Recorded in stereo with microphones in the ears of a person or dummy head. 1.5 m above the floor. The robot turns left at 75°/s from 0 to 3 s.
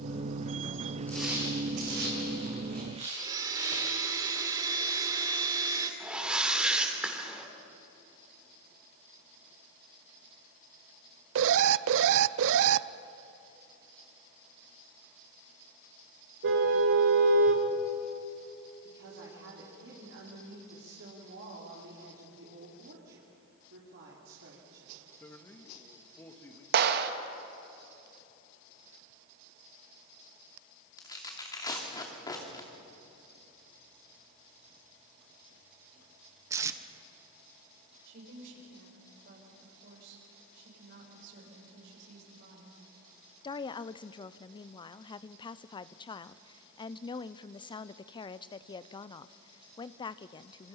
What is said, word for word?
She thinks she can, but, of course, she cannot be certain until she sees the body. Darya Alexandrovna, meanwhile, having pacified the child, and knowing from the sound of the carriage that he had gone off, went back again to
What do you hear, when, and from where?
1.1 s footsteps: 10° left (ahead or behind), 4.5 m; by 4.2 s 25° right (ahead or behind), 7.5 m
3.1 s a blender: 20° right (ahead or behind), 2 m
6.0 s a whoosh: 5° right (ahead or behind), 3 m
11.3 s an alarm: 75° right (ahead or behind), 0.5 m
16.4 s a car horn: 70° right (ahead or behind), 2.5 m
18.9 s a woman speaking: 75° right (ahead or behind), 3.5 m
25.2 s a man speaking: 15° left (ahead or behind), 1.9 m
26.7 s a clap: 60° right (ahead or behind), 1.6 m
31.0 s tearing paper: 20° left (ahead or behind), 2.5 m
36.5 s tape being pulled: 20° right (ahead or behind), 1.2 m
38.1 s a woman speaking: 65° right (ahead or behind), 7 m
43.4 s a woman speaking: 25° left (ahead or behind), 0.5 m